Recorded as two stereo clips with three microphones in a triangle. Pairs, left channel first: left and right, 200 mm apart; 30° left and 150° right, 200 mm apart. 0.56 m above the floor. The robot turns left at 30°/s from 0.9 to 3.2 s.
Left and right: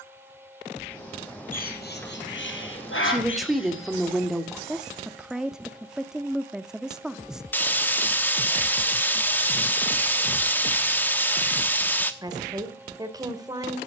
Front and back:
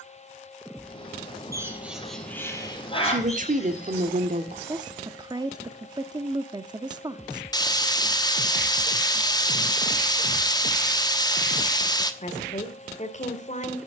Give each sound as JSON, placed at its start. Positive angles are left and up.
{"t": 1.5, "sound": "a bird", "azimuth_deg": 135, "distance_m": 2.5}
{"t": 3.0, "sound": "a woman speaking", "azimuth_deg": -175, "distance_m": 1.4}
{"t": 4.7, "sound": "a woman speaking", "azimuth_deg": -175, "distance_m": 0.6}
{"t": 7.5, "sound": "frying", "azimuth_deg": 30, "distance_m": 1.0}
{"t": 12.2, "sound": "a woman speaking", "azimuth_deg": -20, "distance_m": 1.9}